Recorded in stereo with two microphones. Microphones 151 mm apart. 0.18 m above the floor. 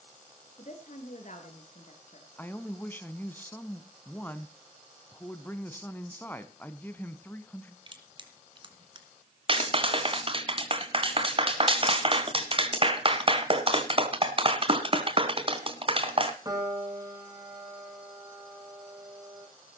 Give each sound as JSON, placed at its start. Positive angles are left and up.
{"t": 0.6, "sound": "a woman speaking", "side_deg": 50, "distance_m": 3.0}
{"t": 2.4, "sound": "a man speaking", "side_deg": 10, "distance_m": 1.2}
{"t": 7.9, "sound": "crushing", "side_deg": -35, "distance_m": 2.0}
{"t": 9.5, "sound": "a clap", "side_deg": -35, "distance_m": 1.4}
{"t": 16.4, "sound": "a piano", "side_deg": -25, "distance_m": 2.5}